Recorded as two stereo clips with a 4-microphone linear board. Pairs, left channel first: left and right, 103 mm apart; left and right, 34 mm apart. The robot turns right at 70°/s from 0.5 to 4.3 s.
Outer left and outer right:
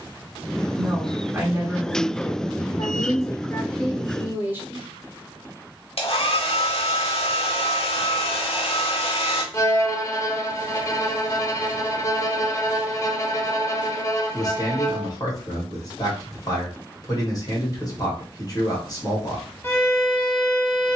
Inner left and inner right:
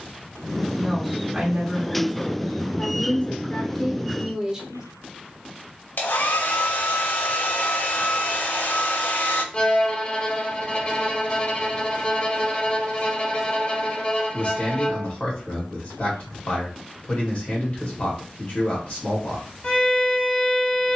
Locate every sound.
0.8 s a woman speaking: 25° right (ahead or behind), 1.4 m; by 2.4 s centre (ahead or behind), 1.4 m
2.8 s a woman speaking: 100° left, 1.0 m; by 4.8 s 155° right, 1.0 m
6.0 s a hair dryer: 70° left (ahead or behind), 0.8 m
9.5 s a violin: 30° left (ahead or behind), 0.6 m
14.3 s a man speaking: 40° left (ahead or behind), 1.5 m
19.6 s a violin: 25° left (ahead or behind), 1.6 m